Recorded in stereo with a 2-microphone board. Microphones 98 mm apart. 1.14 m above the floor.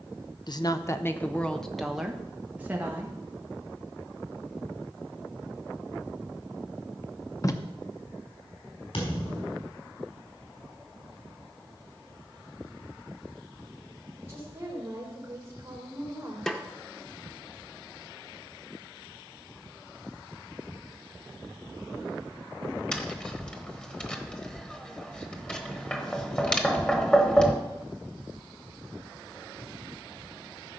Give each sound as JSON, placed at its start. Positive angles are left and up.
{"t": 0.5, "sound": "a woman speaking", "side_deg": 50, "distance_m": 0.7}
{"t": 7.4, "sound": "tape being pulled", "side_deg": 35, "distance_m": 0.7}
{"t": 8.9, "sound": "a thud", "side_deg": 75, "distance_m": 5.0}
{"t": 14.3, "sound": "a woman speaking", "side_deg": -30, "distance_m": 4.0}
{"t": 16.5, "sound": "a snare drum", "side_deg": 5, "distance_m": 0.9}
{"t": 22.9, "sound": "tapping", "side_deg": 10, "distance_m": 1.1}